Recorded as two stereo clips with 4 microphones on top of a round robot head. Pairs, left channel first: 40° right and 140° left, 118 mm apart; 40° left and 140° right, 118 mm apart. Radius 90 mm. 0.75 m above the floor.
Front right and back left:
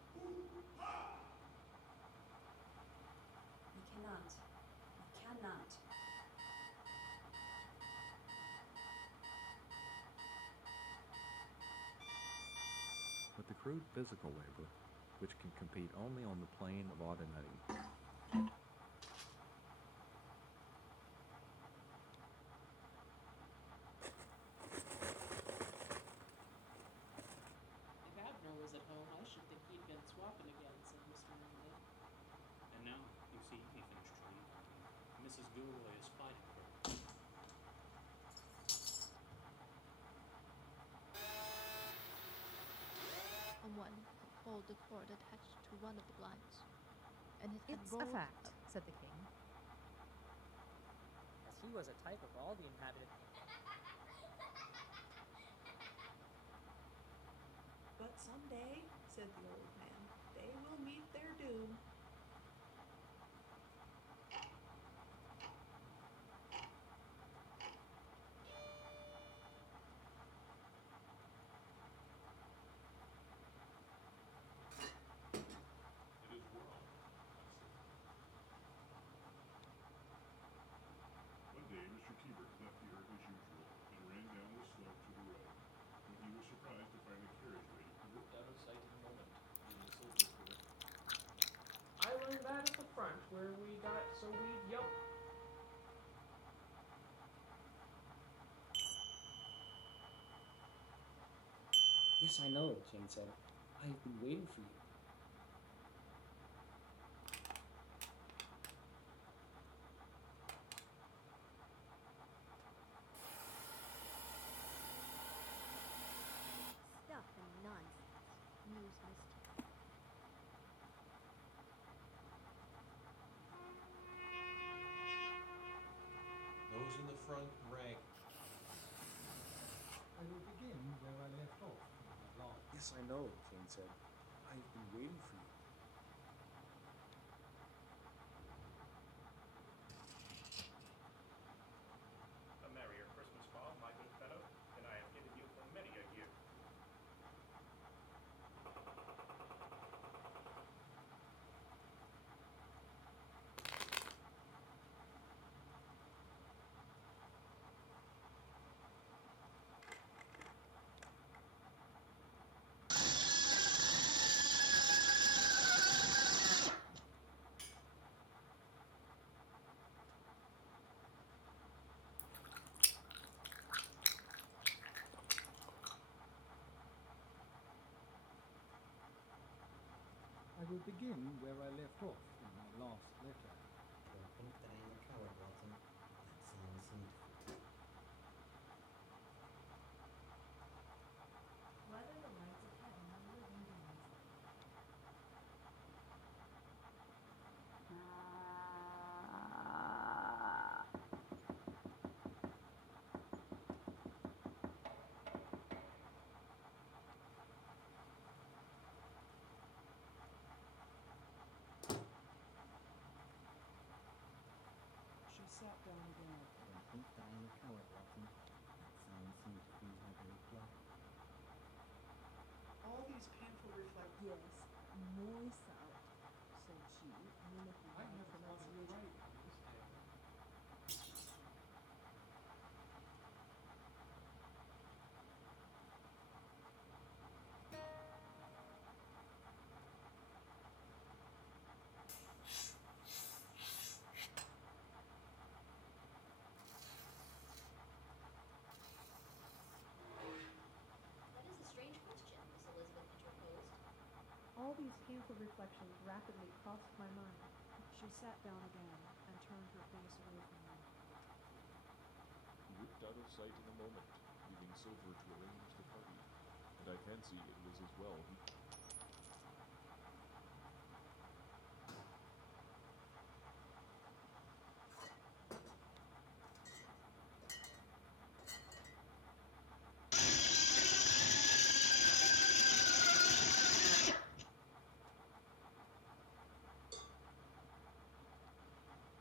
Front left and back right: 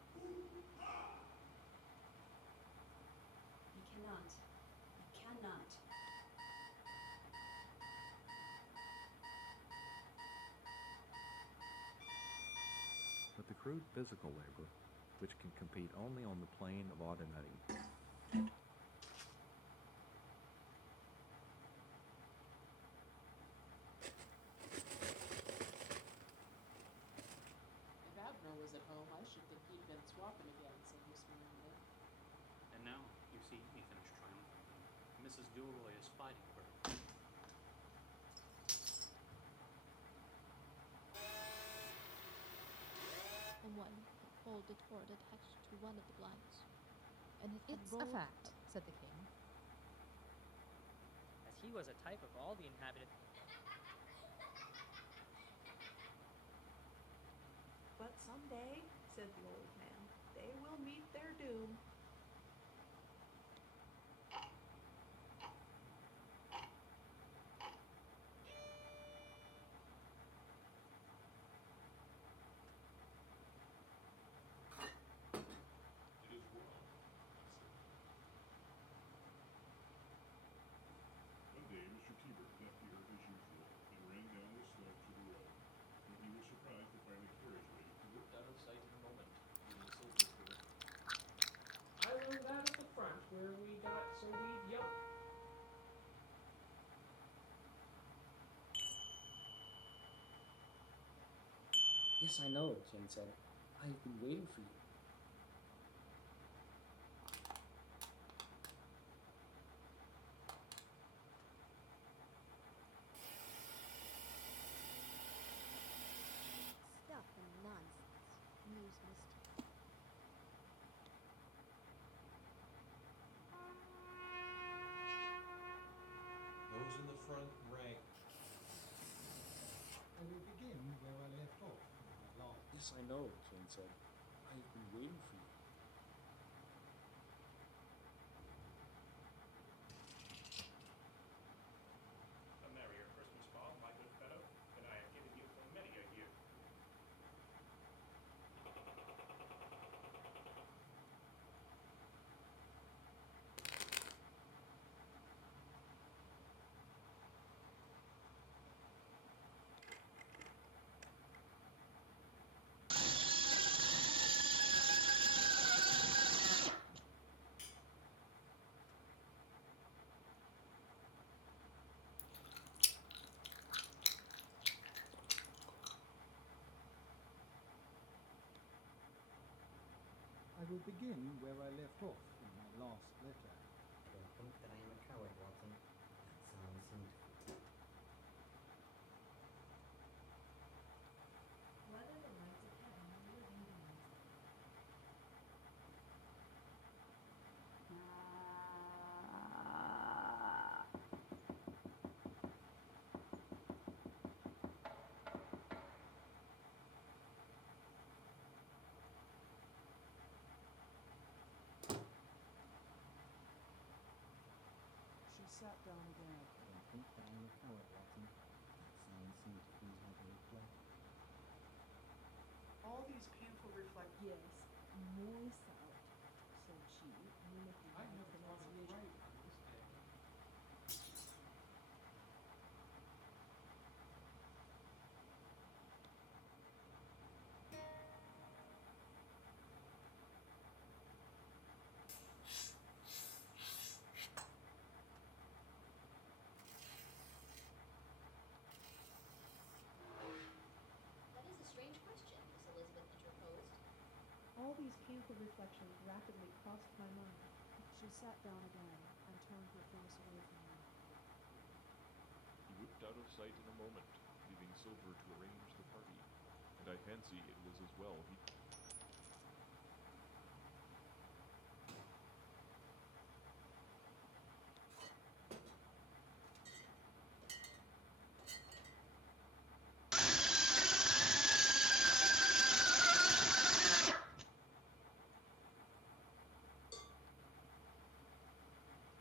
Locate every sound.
0.1 s a shout: 40° left, 3.5 m; by 1.4 s 60° left, 4.5 m
3.7 s a woman speaking: 70° left, 4.5 m
5.9 s an alarm clock: 100° left, 4.5 m
12.0 s a violin: 50° left, 2.5 m
13.4 s a man speaking: 90° left, 0.6 m
17.7 s a toilet flushing: 140° right, 1.1 m
19.0 s crushing: 55° left, 6 m
24.0 s cutlery clinking: 145° right, 0.5 m
28.0 s a woman speaking: 15° right, 2 m
32.7 s a man speaking: 60° right, 2.5 m
36.8 s keys jangling: 65° right, 0.5 m
39.3 s a thud: 25° left, 3 m
41.1 s a phone buzzing: 60° left, 7 m
43.6 s a woman speaking: 120° right, 0.5 m
47.7 s a woman speaking: 165° right, 0.5 m
51.5 s a man speaking: 115° left, 0.6 m
53.2 s laughter: 45° left, 5 m
58.0 s a woman speaking: 120° left, 2.5 m
63.9 s ticking: 135° left, 1.5 m
68.4 s a violin: 170° right, 0.5 m
74.7 s a clink: 140° left, 1.3 m
76.2 s a man speaking: 40° left, 5 m
81.5 s a man speaking: 55° left, 6.5 m
88.0 s a man speaking: 90° left, 5 m
89.5 s chewing: 45° right, 0.6 m
92.0 s a woman speaking: 60° left, 3 m
93.8 s a piano: 110° left, 3 m
98.7 s a chime: 120° left, 0.6 m
102.2 s a man speaking: 10° right, 1.3 m
107.2 s crushing: 160° left, 1.2 m
113.1 s a hiss: 145° right, 2 m
116.8 s a woman speaking: 145° right, 0.5 m
119.4 s a splash: 110° right, 0.6 m
123.5 s a trumpet: 30° right, 3 m
126.7 s a man speaking: 45° left, 5 m
128.1 s tearing paper: 40° left, 5.5 m
130.2 s a man speaking: 65° left, 5.5 m
132.7 s a man speaking: 80° left, 1.4 m
138.4 s a splash: 40° left, 2.5 m
139.9 s scissors: 70° left, 6 m
142.6 s a man speaking: 40° left, 4.5 m
148.6 s a gunshot: 70° left, 1.3 m
153.6 s a pop: 40° left, 1.0 m
159.8 s crumpling: 130° right, 2.5 m
162.9 s a scream: 175° right, 1.4 m
167.6 s cutlery clinking: 45° left, 4 m
172.2 s chewing: 30° left, 1.6 m
180.6 s a man speaking: 95° right, 1.1 m
184.0 s a man speaking: 115° left, 3.5 m
187.4 s a door slam: 60° left, 6.5 m
191.8 s a woman speaking: 50° left, 5 m
197.9 s frying: 15° left, 1.1 m
200.9 s knocking: 75° left, 1.2 m
204.8 s knocking: 135° left, 1.3 m
211.8 s a door slam: 95° right, 1.3 m
215.3 s a woman speaking: 20° right, 1.2 m
216.6 s a man speaking: 110° right, 1.5 m
222.8 s a woman speaking: 115° left, 4 m
224.2 s a woman speaking: 155° right, 1.2 m
227.9 s a man speaking: 90° left, 5 m
230.9 s a clunk: 100° left, 6 m
237.7 s a guitar: 40° left, 3.5 m
242.1 s a bird: straight ahead, 0.6 m
244.4 s dishes clattering: 150° left, 0.6 m
246.6 s tearing paper: 155° right, 2 m
250.0 s dishes clattering: 95° left, 4 m
251.3 s a woman speaking: 10° right, 4 m
254.6 s a woman speaking: 35° left, 1.2 m
257.9 s a woman speaking: 35° left, 1.0 m
262.7 s a man speaking: 65° right, 1.0 m
268.5 s a dropped coin: 175° right, 0.6 m
271.9 s a gunshot: 100° right, 1.2 m
274.9 s a clink: 105° right, 1.8 m
280.1 s a scream: 55° right, 1.5 m
286.9 s a cowbell: 90° left, 2.5 m